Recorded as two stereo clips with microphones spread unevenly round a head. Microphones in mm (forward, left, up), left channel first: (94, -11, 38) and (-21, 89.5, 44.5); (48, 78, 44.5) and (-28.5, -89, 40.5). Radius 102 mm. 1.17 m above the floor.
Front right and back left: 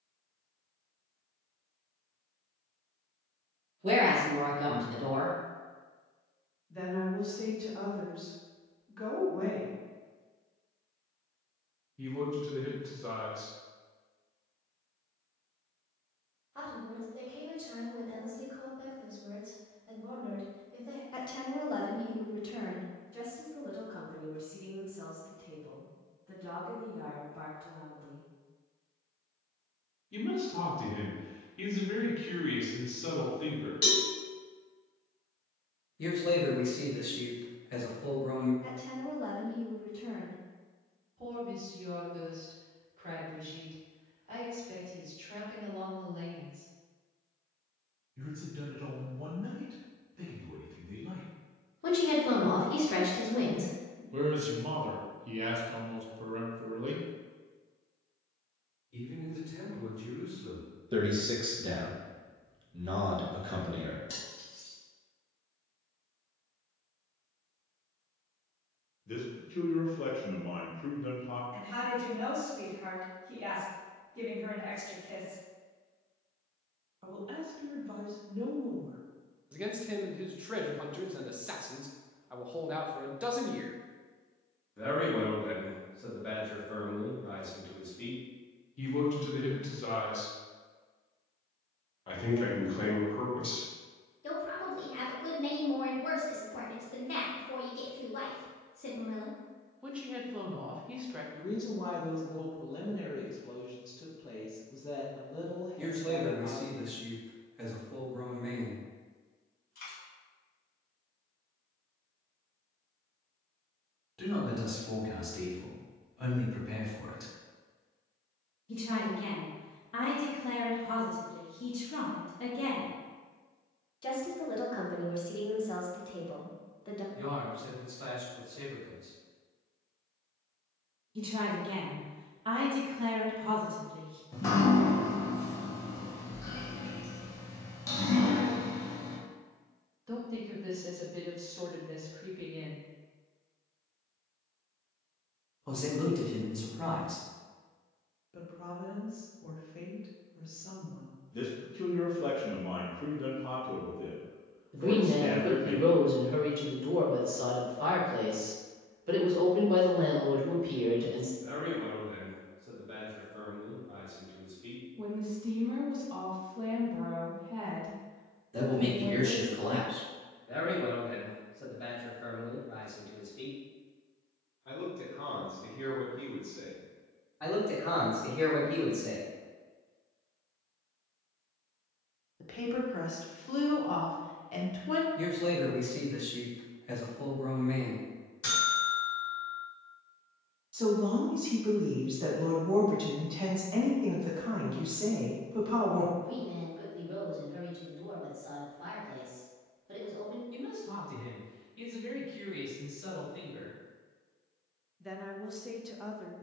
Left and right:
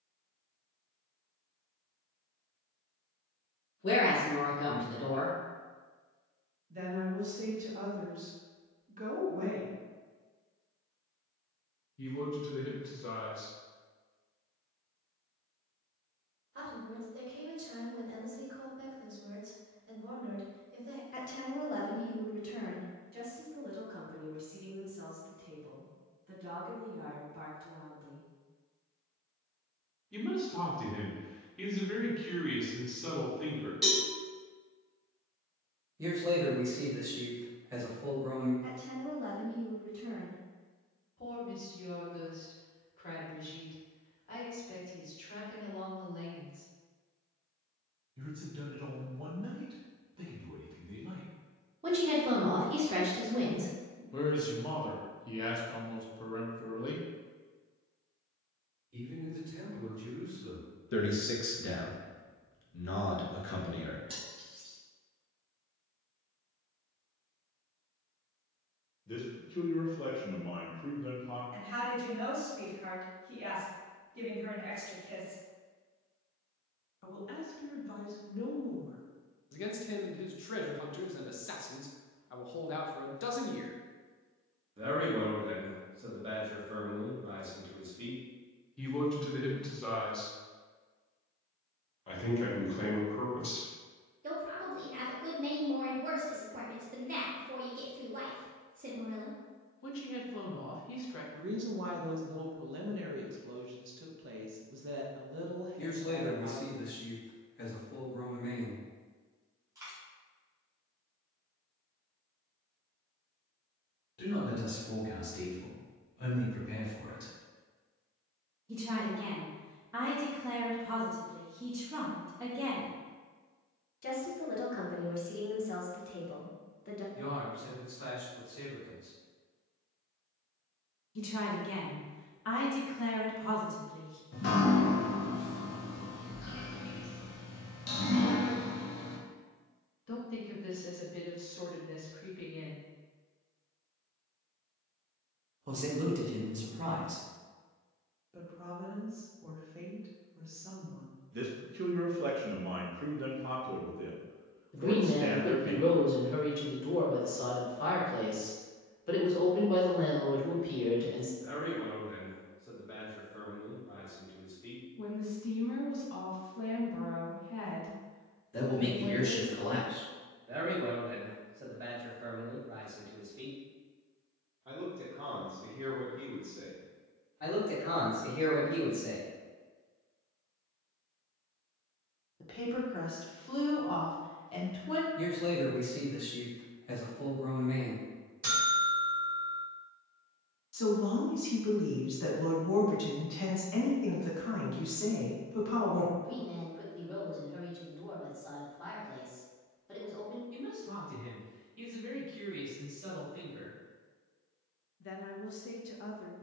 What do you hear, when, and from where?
3.8 s a woman speaking: 95° left, 1.4 m
6.7 s a woman speaking: 120° right, 0.7 m
12.0 s a man speaking: 50° left, 0.6 m
16.6 s a woman speaking: 140° right, 1.1 m
21.1 s a woman speaking: 20° left, 0.8 m
23.1 s a woman speaking: 140° right, 1.4 m
30.1 s a man speaking: 20° right, 0.8 m
33.8 s a cowbell: 25° right, 0.8 m
36.0 s a man speaking: 40° right, 0.9 m
38.6 s a woman speaking: 65° right, 1.3 m
41.2 s a woman speaking: 110° left, 1.3 m
48.2 s a man speaking: straight behind, 0.8 m
51.8 s a woman speaking: 60° right, 0.8 m
54.1 s a man speaking: 125° left, 0.5 m
58.9 s a man speaking: 80° right, 1.3 m
60.9 s a man speaking: 80° left, 0.6 m
64.1 s cutlery clinking: 60° right, 0.6 m
69.1 s a man speaking: straight ahead, 0.7 m
71.5 s a woman speaking: 145° right, 1.2 m
77.0 s a woman speaking: 85° left, 0.8 m
79.5 s a man speaking: 55° left, 0.6 m
84.8 s a man speaking: 110° right, 0.7 m
88.8 s a man speaking: 20° right, 0.8 m
92.1 s a man speaking: 10° left, 0.9 m
94.2 s a woman speaking: 80° right, 0.9 m
99.8 s a woman speaking: 55° left, 0.7 m
101.3 s a woman speaking: 105° right, 0.6 m
105.8 s a man speaking: 50° left, 0.8 m
109.8 s a dropped coin: 45° right, 0.9 m
114.2 s a man speaking: 50° left, 1.5 m
118.7 s a woman speaking: 50° right, 0.6 m
124.0 s a woman speaking: 20° left, 0.8 m
127.1 s a man speaking: 105° left, 1.1 m
131.2 s a woman speaking: 80° left, 0.7 m
134.3 s dripping: 30° left, 0.6 m
140.1 s a woman speaking: 70° left, 0.8 m
145.7 s a man speaking: 120° right, 0.6 m
148.3 s a woman speaking: 40° right, 0.8 m
151.3 s a man speaking: 100° right, 0.6 m
154.7 s a woman speaking: 110° left, 0.8 m
161.4 s a man speaking: 130° left, 0.8 m
165.0 s a woman speaking: 80° left, 0.9 m
168.5 s a man speaking: 110° left, 1.3 m
170.5 s a man speaking: 80° right, 0.9 m
174.7 s a man speaking: 60° right, 0.8 m
177.4 s a man speaking: 30° left, 1.3 m
182.4 s a woman speaking: straight ahead, 0.6 m
185.2 s a man speaking: 5° left, 0.9 m
188.4 s a buzzer: 70° right, 1.1 m
190.7 s a woman speaking: 80° left, 0.9 m
196.2 s a woman speaking: 145° left, 0.7 m
200.5 s a man speaking: 70° right, 1.2 m
205.0 s a woman speaking: 50° left, 0.5 m